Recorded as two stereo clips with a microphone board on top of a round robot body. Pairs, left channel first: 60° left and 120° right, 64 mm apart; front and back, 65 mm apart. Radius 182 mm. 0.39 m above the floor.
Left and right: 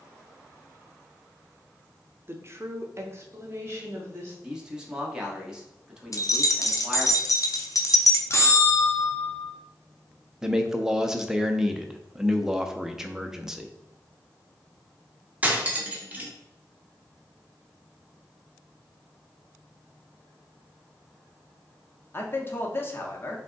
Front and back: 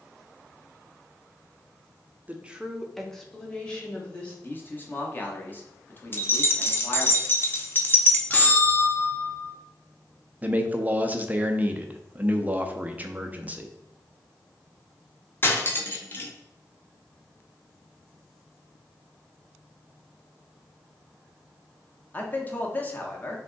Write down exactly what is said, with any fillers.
The true explanation of this... These two small galleries between the roof and the fireplace. They make the laws as they are needed, a new law for each emergency. I've been told this, however.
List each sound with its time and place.
2.3 s a woman speaking: 135° right, 0.9 m; by 4.3 s 70° right, 2 m
4.4 s a man speaking: 45° right, 1.4 m
6.1 s keys jangling: 45° left, 0.9 m
8.3 s a bell: 50° left, 1.0 m
10.4 s a man speaking: 170° left, 0.8 m
15.4 s cutlery clinking: 55° right, 0.9 m
22.1 s a man speaking: 40° left, 1.1 m